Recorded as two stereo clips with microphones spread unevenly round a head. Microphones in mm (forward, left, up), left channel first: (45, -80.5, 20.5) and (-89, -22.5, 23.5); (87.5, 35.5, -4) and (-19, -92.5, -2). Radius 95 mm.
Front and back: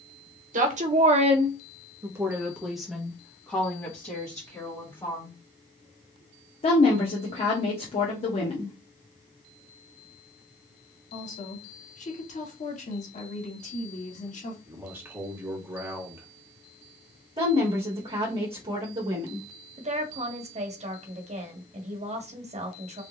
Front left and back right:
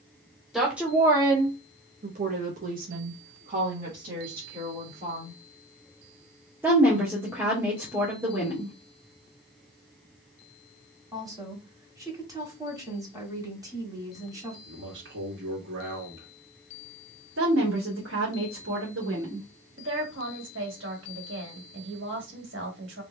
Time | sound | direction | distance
0.5 | a woman speaking | 145° left | 1.0 m
6.6 | a woman speaking | 55° right | 1.2 m
11.1 | a woman speaking | 60° right | 2 m
14.7 | a man speaking | 130° right | 1.6 m
17.4 | a woman speaking | 150° right | 1.3 m
19.8 | a woman speaking | 160° right | 1.3 m